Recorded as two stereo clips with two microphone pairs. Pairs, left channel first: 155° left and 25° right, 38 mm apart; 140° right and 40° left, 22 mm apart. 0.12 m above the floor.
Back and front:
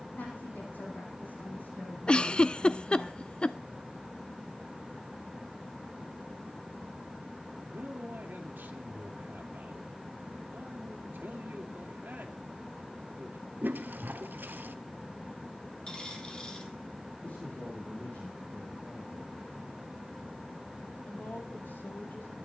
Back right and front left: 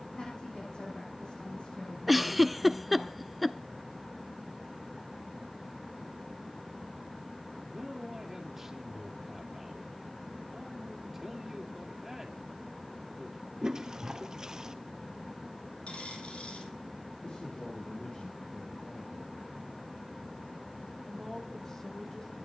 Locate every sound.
0.1 s a woman speaking: 175° right, 6.5 m
2.1 s a giggle: 130° left, 0.6 m
7.6 s a man speaking: 35° right, 2.0 m
13.6 s a toilet flushing: 15° right, 0.9 m
15.9 s a dropped coin: 140° right, 2.5 m
17.2 s a man speaking: 160° right, 7 m
21.1 s a woman speaking: 155° left, 4.5 m